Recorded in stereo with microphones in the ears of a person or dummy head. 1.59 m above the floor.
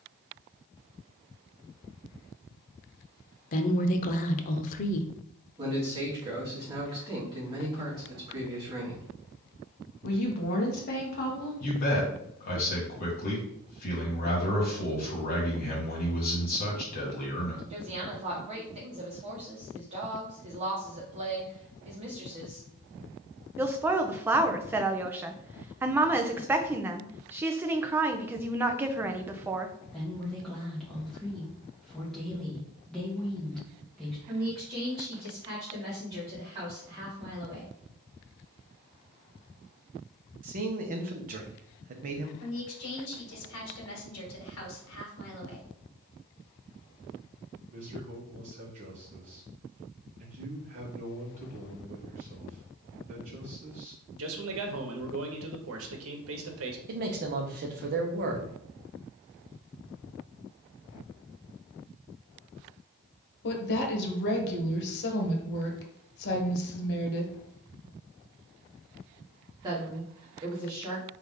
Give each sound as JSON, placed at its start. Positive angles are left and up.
{"t": 3.5, "sound": "a woman speaking", "side_deg": 50, "distance_m": 0.7}
{"t": 5.6, "sound": "a man speaking", "side_deg": -30, "distance_m": 2.0}
{"t": 10.0, "sound": "a woman speaking", "side_deg": 50, "distance_m": 1.3}
{"t": 11.6, "sound": "a man speaking", "side_deg": 45, "distance_m": 2.0}
{"t": 17.7, "sound": "a woman speaking", "side_deg": -40, "distance_m": 1.5}
{"t": 23.6, "sound": "a woman speaking", "side_deg": -15, "distance_m": 0.6}
{"t": 29.9, "sound": "a woman speaking", "side_deg": -5, "distance_m": 2.0}
{"t": 34.3, "sound": "a woman speaking", "side_deg": -30, "distance_m": 1.9}
{"t": 40.4, "sound": "a man speaking", "side_deg": -50, "distance_m": 0.9}
{"t": 42.4, "sound": "a woman speaking", "side_deg": 75, "distance_m": 1.8}
{"t": 47.7, "sound": "a man speaking", "side_deg": -45, "distance_m": 1.3}
{"t": 54.2, "sound": "a man speaking", "side_deg": -80, "distance_m": 1.0}
{"t": 56.9, "sound": "a man speaking", "side_deg": -60, "distance_m": 0.9}
{"t": 63.4, "sound": "a woman speaking", "side_deg": 65, "distance_m": 1.1}
{"t": 69.6, "sound": "a woman speaking", "side_deg": -30, "distance_m": 1.7}